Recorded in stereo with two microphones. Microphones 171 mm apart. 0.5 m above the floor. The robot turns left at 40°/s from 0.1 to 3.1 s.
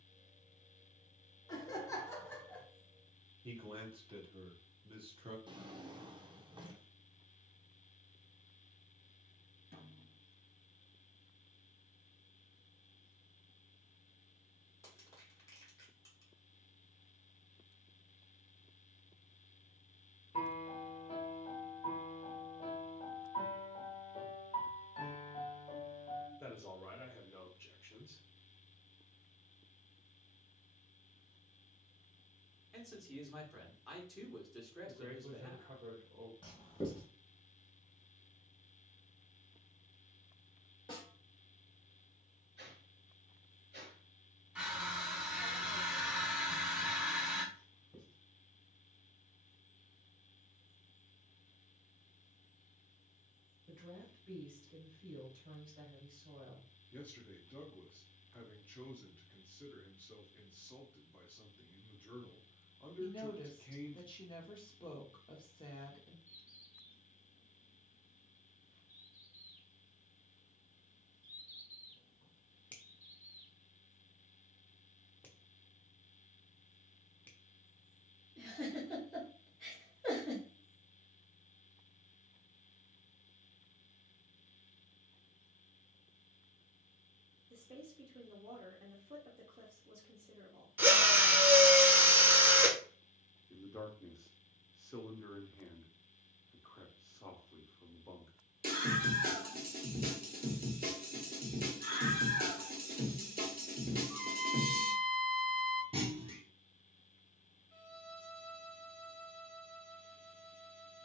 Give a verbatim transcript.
He glanced at her mistrustfully. That is all right. I have no objections. And since he is my friend, I too was distressed in his behalf. Cupboard. Oh. The draft beast in the field turns the heavy soil. Yesterday, Douglas, having chosen to consider himself insulted by something in the journal, undertook he noticed to cane... that she never spoke of sad and... The space between the water and the foot of the cliffs was considerable. In the darkness, cylinder in hand, I crept softly from the bunk.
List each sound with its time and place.
1.5 s laughter: 20° left (ahead or behind), 0.7 m; by 2.7 s 10° left (ahead or behind), 0.7 m
3.4 s a man speaking: 30° right (ahead or behind), 1.0 m
5.5 s a drawer: 25° right (ahead or behind), 0.6 m
9.7 s a snare drum: 60° right (ahead or behind), 0.9 m
14.8 s crushing: 15° left (ahead or behind), 1.5 m
20.3 s a piano: 35° left (ahead or behind), 0.7 m
26.4 s a man speaking: 15° left (ahead or behind), 1.1 m
32.7 s a man speaking: centre (ahead or behind), 1.5 m
34.9 s a man speaking: 40° right (ahead or behind), 1.1 m
36.4 s writing: 30° left (ahead or behind), 1.6 m
40.9 s a snare drum: 25° left (ahead or behind), 1.4 m
42.6 s a whoosh: 85° right, 0.9 m
44.5 s crushing: 5° right (ahead or behind), 1.9 m
47.5 s writing: 5° right (ahead or behind), 1.9 m
53.7 s a woman speaking: 50° right (ahead or behind), 1.9 m
56.9 s a man speaking: 10° left (ahead or behind), 1.1 m
63.0 s a woman speaking: 30° left (ahead or behind), 0.9 m
66.3 s a bird: 50° left (ahead or behind), 0.8 m
72.7 s a finger snap: 10° left (ahead or behind), 0.7 m
78.4 s a giggle: centre (ahead or behind), 1.6 m
87.5 s a woman speaking: 35° right (ahead or behind), 0.9 m
90.8 s a drill: 10° right (ahead or behind), 0.6 m
93.5 s a man speaking: 20° left (ahead or behind), 0.8 m
98.6 s a scream: 60° right (ahead or behind), 1.4 m
104.1 s a trumpet: centre (ahead or behind), 0.6 m
105.9 s a clunk: 35° right (ahead or behind), 0.8 m
107.7 s a violin: 5° left (ahead or behind), 0.7 m